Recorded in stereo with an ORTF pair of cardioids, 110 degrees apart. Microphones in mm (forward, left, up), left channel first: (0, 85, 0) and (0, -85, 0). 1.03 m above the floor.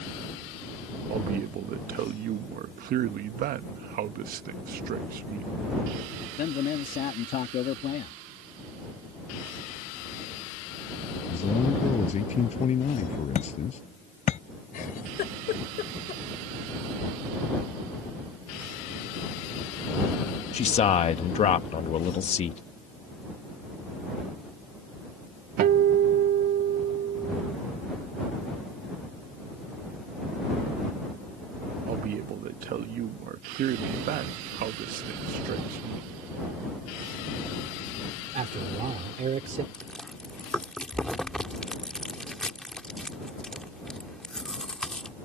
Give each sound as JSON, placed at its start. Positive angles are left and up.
{"t": 1.1, "sound": "a man speaking", "azimuth_deg": -70}
{"t": 6.4, "sound": "a man speaking", "azimuth_deg": 60}
{"t": 11.3, "sound": "a man speaking", "azimuth_deg": 45}
{"t": 13.3, "sound": "hammering", "azimuth_deg": 50}
{"t": 14.7, "sound": "a giggle", "azimuth_deg": 60}
{"t": 20.5, "sound": "a man speaking", "azimuth_deg": 45}
{"t": 25.6, "sound": "a guitar", "azimuth_deg": -70}
{"t": 31.9, "sound": "a man speaking", "azimuth_deg": -65}
{"t": 38.4, "sound": "a man speaking", "azimuth_deg": -50}
{"t": 39.7, "sound": "chewing", "azimuth_deg": 5}